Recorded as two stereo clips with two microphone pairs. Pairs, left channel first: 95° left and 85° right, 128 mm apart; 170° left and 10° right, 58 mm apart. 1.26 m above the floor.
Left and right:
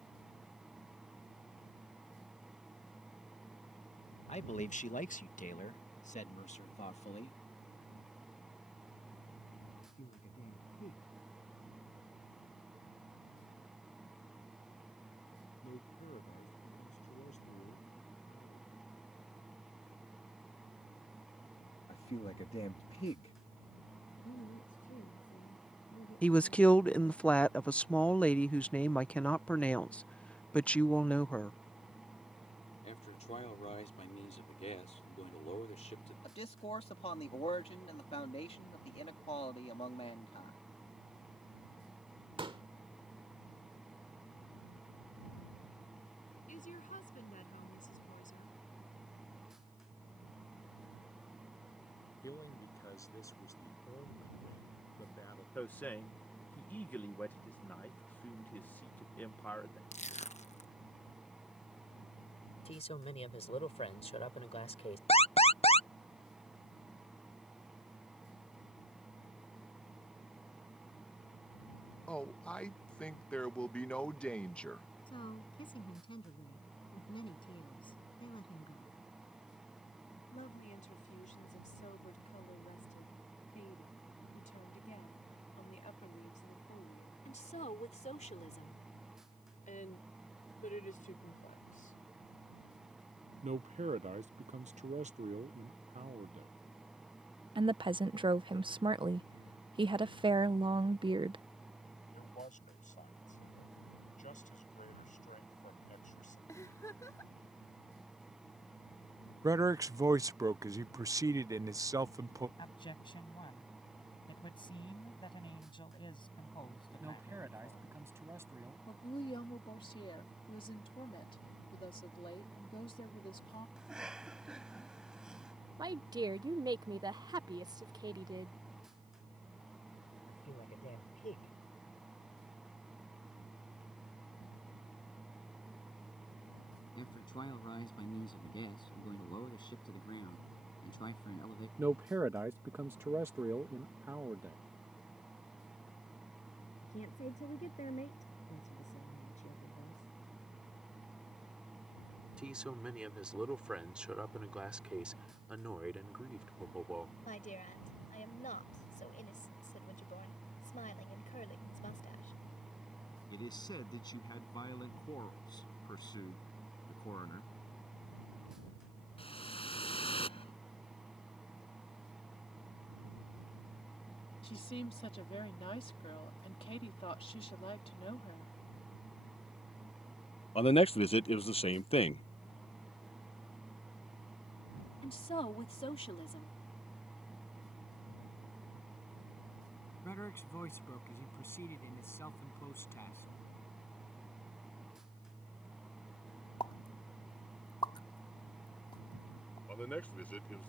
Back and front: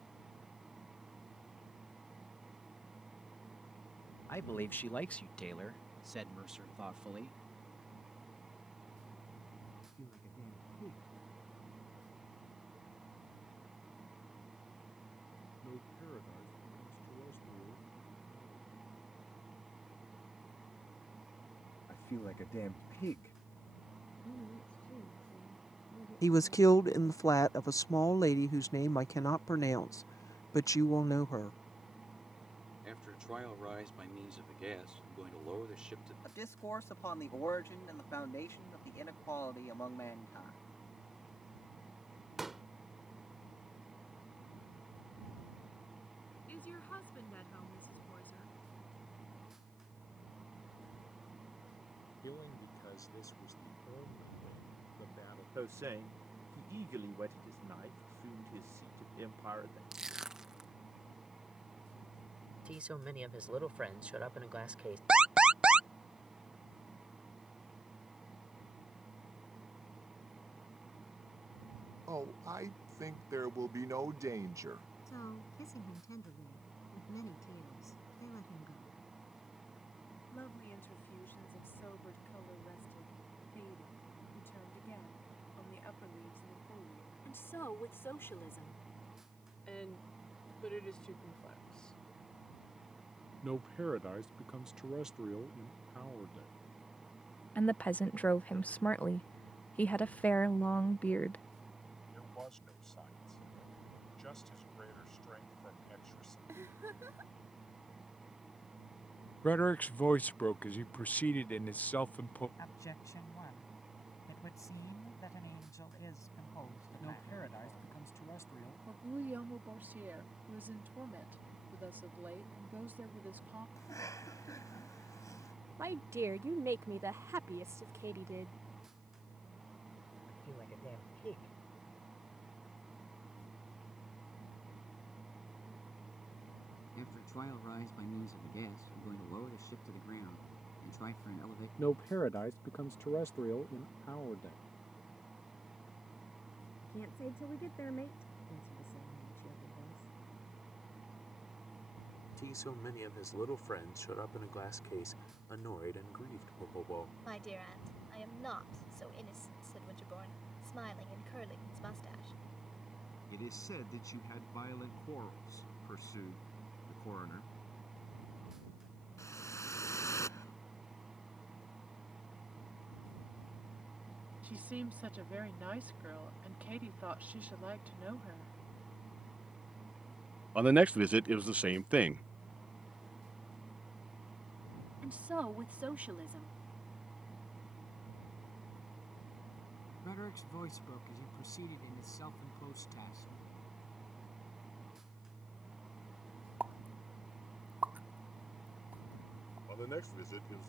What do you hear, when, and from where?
4.3 s a man speaking: 130° left; by 7.4 s 60° left
9.8 s a man speaking: 115° left
15.6 s a man speaking: 120° left
21.9 s a man speaking: 135° left
24.2 s a woman speaking: 100° left
26.2 s a woman speaking: 175° left
32.8 s a man speaking: 65° left
36.2 s a man speaking: 135° left
42.4 s a pop: 90° right
46.5 s a woman speaking: 110° left
52.2 s a man speaking: 160° left
55.5 s a man speaking: 20° left
59.9 s crushing: 70° left
62.6 s a man speaking: 60° left
65.1 s an alarm: 60° left
72.1 s a man speaking: 15° left
75.1 s a woman speaking: 145° left
80.3 s a woman speaking: 120° left
87.2 s a woman speaking: 120° left
89.7 s a woman speaking: 90° left
93.4 s a man speaking: 85° right
97.5 s a woman speaking: 130° right
102.1 s a man speaking: 85° left
106.5 s a giggle: 30° left
109.4 s a man speaking: 140° right
112.6 s a man speaking: 145° left
117.0 s a man speaking: 155° right
118.9 s a woman speaking: 45° left
123.8 s a cough: 170° right
125.8 s a woman speaking: 35° right
130.3 s a man speaking: 105° left
136.9 s a man speaking: 150° left
141.8 s a man speaking: 155° right
146.8 s a woman speaking: 120° left
152.4 s a man speaking: 165° right
157.2 s a woman speaking: 85° left
163.3 s a man speaking: 150° left
169.2 s a whoosh: 140° left
174.4 s a woman speaking: 50° left
180.6 s a man speaking: 55° left
185.0 s a woman speaking: 55° left
190.0 s a man speaking: 165° left
196.6 s a pop: 45° left
199.7 s a man speaking: 175° left